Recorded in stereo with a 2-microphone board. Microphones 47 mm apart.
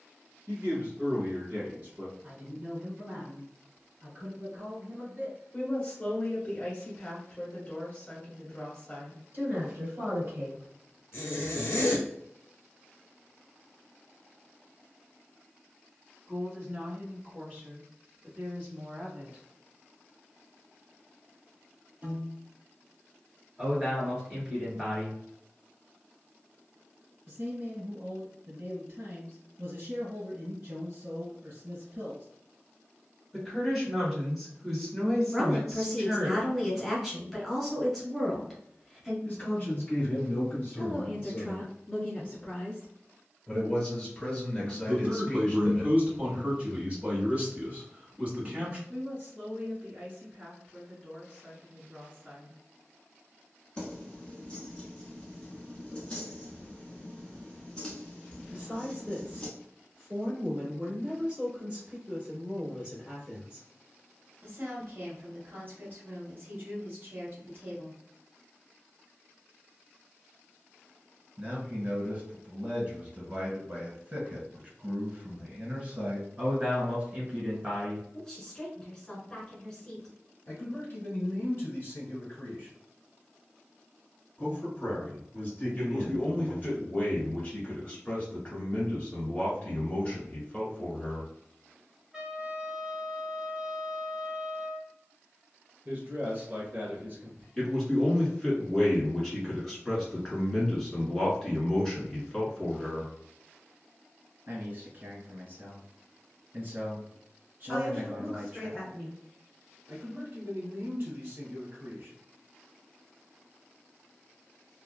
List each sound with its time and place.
0.5 s a man speaking: 20° right (ahead or behind), 1.6 m
2.2 s a man speaking: 45° right (ahead or behind), 1.7 m
5.5 s a woman speaking: 20° left (ahead or behind), 1.1 m
9.3 s a woman speaking: 35° right (ahead or behind), 1.8 m
11.1 s a zipper: 55° left (ahead or behind), 1.0 m
16.3 s a woman speaking: 25° right (ahead or behind), 1.7 m
22.0 s a piano: 40° right (ahead or behind), 0.9 m
23.6 s a man speaking: 15° right (ahead or behind), 1.5 m
27.3 s a man speaking: 45° right (ahead or behind), 1.9 m
33.3 s a woman speaking: 5° left (ahead or behind), 1.7 m
35.3 s a woman speaking: 5° left (ahead or behind), 1.1 m
39.2 s a man speaking: 35° left (ahead or behind), 1.6 m
40.8 s a woman speaking: 15° left (ahead or behind), 1.2 m
43.5 s a man speaking: 15° left (ahead or behind), 1.4 m
44.8 s a man speaking: 25° right (ahead or behind), 1.8 m
48.9 s a woman speaking: 40° right (ahead or behind), 2.0 m
53.8 s keys jangling: 15° left (ahead or behind), 0.9 m
58.5 s a woman speaking: 20° right (ahead or behind), 2.0 m
64.4 s a woman speaking: 45° right (ahead or behind), 1.5 m
71.4 s a man speaking: 25° right (ahead or behind), 1.1 m
76.4 s a man speaking: 25° right (ahead or behind), 1.2 m
78.1 s a woman speaking: 10° left (ahead or behind), 1.1 m
80.5 s a man speaking: 45° left (ahead or behind), 1.6 m
84.4 s a man speaking: 35° left (ahead or behind), 1.7 m
85.8 s a man speaking: 25° left (ahead or behind), 1.2 m
92.1 s a trumpet: 15° right (ahead or behind), 0.8 m
95.8 s a man speaking: 40° right (ahead or behind), 1.7 m
97.6 s a man speaking: 5° left (ahead or behind), 1.1 m
104.5 s a man speaking: 45° right (ahead or behind), 1.9 m
107.7 s a woman speaking: 5° left (ahead or behind), 1.9 m
109.9 s a man speaking: 40° right (ahead or behind), 1.5 m